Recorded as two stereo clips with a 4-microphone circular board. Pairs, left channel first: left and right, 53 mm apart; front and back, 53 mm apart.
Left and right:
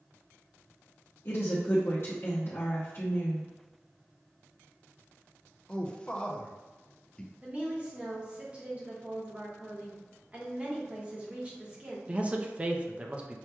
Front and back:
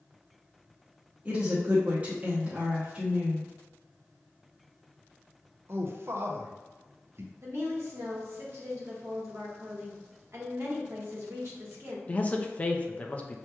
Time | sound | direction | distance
1.2 | a woman speaking | 120° left | 0.9 m
5.7 | a man speaking | 155° left | 0.6 m
7.4 | a woman speaking | 150° right | 1.5 m
12.1 | a man speaking | 40° right | 0.5 m